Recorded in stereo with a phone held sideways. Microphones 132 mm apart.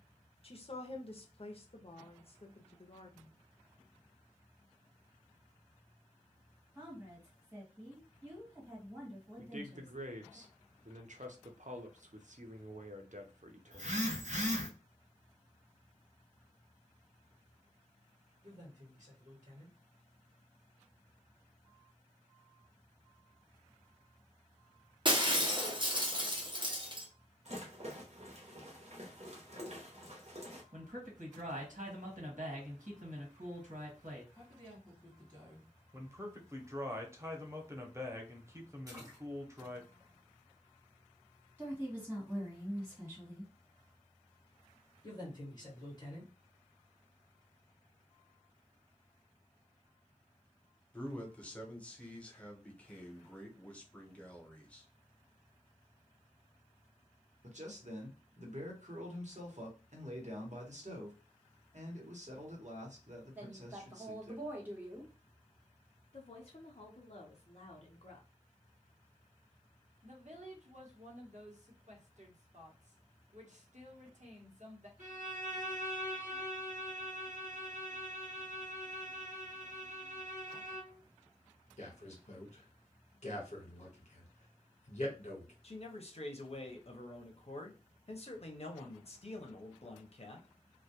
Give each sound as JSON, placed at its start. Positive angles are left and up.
{"t": 0.4, "sound": "a woman speaking", "side_deg": 45, "distance_m": 0.6}
{"t": 6.8, "sound": "a woman speaking", "side_deg": -15, "distance_m": 1.4}
{"t": 9.4, "sound": "a man speaking", "side_deg": -70, "distance_m": 0.5}
{"t": 13.7, "sound": "a phone buzzing", "side_deg": -65, "distance_m": 0.7}
{"t": 18.4, "sound": "a man speaking", "side_deg": -65, "distance_m": 1.1}
{"t": 25.1, "sound": "breaking glass", "side_deg": -35, "distance_m": 0.6}
{"t": 27.4, "sound": "a rattle", "side_deg": -55, "distance_m": 0.8}
{"t": 30.7, "sound": "a man speaking", "side_deg": -70, "distance_m": 1.3}
{"t": 34.3, "sound": "a woman speaking", "side_deg": -20, "distance_m": 1.4}
{"t": 35.9, "sound": "a man speaking", "side_deg": -20, "distance_m": 0.7}
{"t": 38.9, "sound": "a splash", "side_deg": -25, "distance_m": 1.5}
{"t": 41.6, "sound": "a woman speaking", "side_deg": -15, "distance_m": 1.5}
{"t": 45.0, "sound": "a man speaking", "side_deg": 30, "distance_m": 0.9}
{"t": 50.9, "sound": "a man speaking", "side_deg": 10, "distance_m": 0.7}
{"t": 57.4, "sound": "a man speaking", "side_deg": -65, "distance_m": 1.0}
{"t": 63.4, "sound": "a woman speaking", "side_deg": -15, "distance_m": 1.0}
{"t": 66.1, "sound": "a woman speaking", "side_deg": 50, "distance_m": 0.6}
{"t": 70.0, "sound": "a woman speaking", "side_deg": -65, "distance_m": 0.9}
{"t": 75.0, "sound": "a violin", "side_deg": -80, "distance_m": 0.9}
{"t": 81.8, "sound": "a man speaking", "side_deg": 60, "distance_m": 1.1}
{"t": 85.6, "sound": "a man speaking", "side_deg": 50, "distance_m": 0.6}